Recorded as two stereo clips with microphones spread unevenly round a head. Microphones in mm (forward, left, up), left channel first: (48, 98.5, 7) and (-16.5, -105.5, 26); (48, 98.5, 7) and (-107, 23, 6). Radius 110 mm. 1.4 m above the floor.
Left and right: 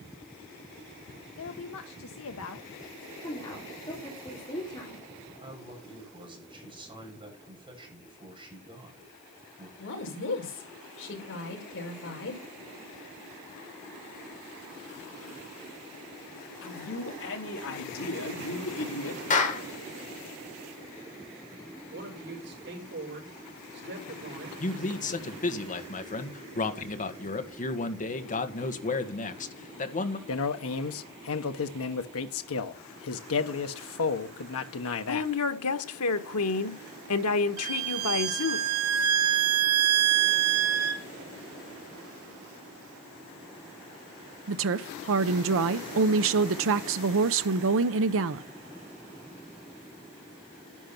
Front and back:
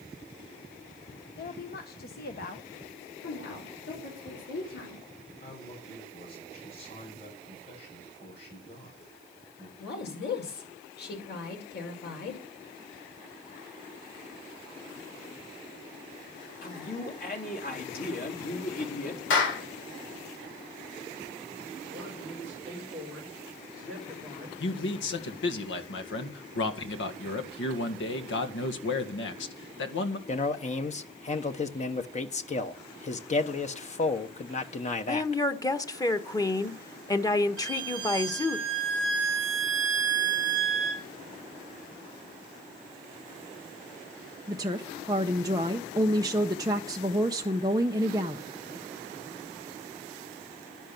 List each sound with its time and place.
1.4 s a woman speaking: 55° left, 1.3 m
3.2 s a woman speaking: 5° left, 4.5 m
5.4 s a man speaking: 40° right, 7.5 m
9.8 s a woman speaking: 45° left, 5.5 m
16.6 s a man speaking: 55° left, 3.5 m
19.3 s a clap: 20° left, 3.5 m
21.9 s a man speaking: 65° right, 6 m
24.6 s a man speaking: 20° left, 1.8 m
30.3 s a man speaking: 75° left, 1.1 m
35.1 s a woman speaking: 95° left, 1.3 m
37.6 s a violin: 120° right, 3 m
44.5 s a woman speaking: 80° right, 0.6 m